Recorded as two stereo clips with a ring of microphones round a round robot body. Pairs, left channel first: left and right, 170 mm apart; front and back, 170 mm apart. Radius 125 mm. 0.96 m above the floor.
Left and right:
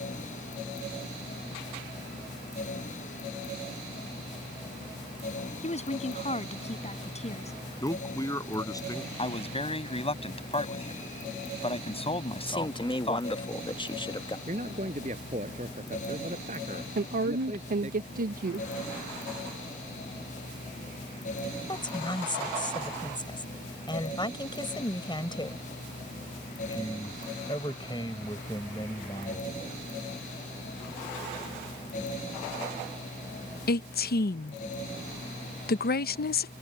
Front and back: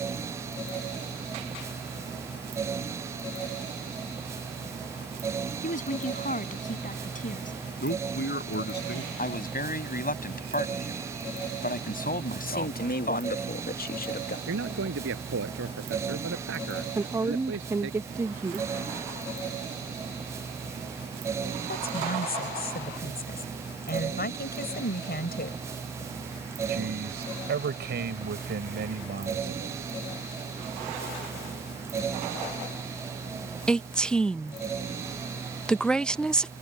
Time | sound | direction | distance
5.6 | a woman speaking | 40° left | ?
7.8 | a man speaking | 20° left | ?
9.2 | a man speaking | 35° left | ?
12.5 | a man speaking | 30° left | ?
14.5 | a man speaking | 155° right | ?
16.9 | a woman speaking | 105° right | ?
21.7 | a woman speaking | 25° left | ?
26.7 | a man speaking | 165° left | ?
33.7 | a woman speaking | 85° left | ?